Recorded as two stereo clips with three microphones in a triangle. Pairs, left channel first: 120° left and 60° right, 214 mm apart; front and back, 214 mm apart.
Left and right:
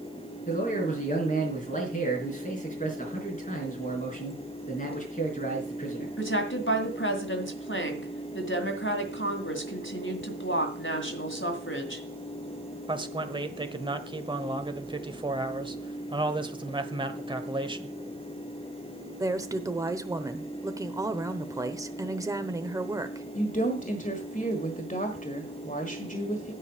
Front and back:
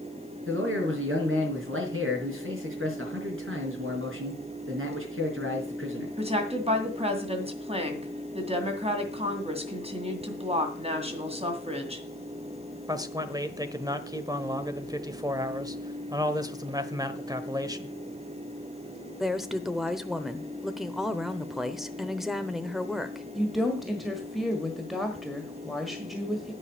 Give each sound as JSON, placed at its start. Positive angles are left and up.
{"t": 0.5, "sound": "a man speaking", "azimuth_deg": 170, "distance_m": 4.0}
{"t": 6.2, "sound": "a woman speaking", "azimuth_deg": 120, "distance_m": 2.0}
{"t": 12.9, "sound": "a man speaking", "azimuth_deg": -115, "distance_m": 1.1}
{"t": 19.2, "sound": "a woman speaking", "azimuth_deg": -95, "distance_m": 0.8}
{"t": 23.4, "sound": "a woman speaking", "azimuth_deg": 90, "distance_m": 1.5}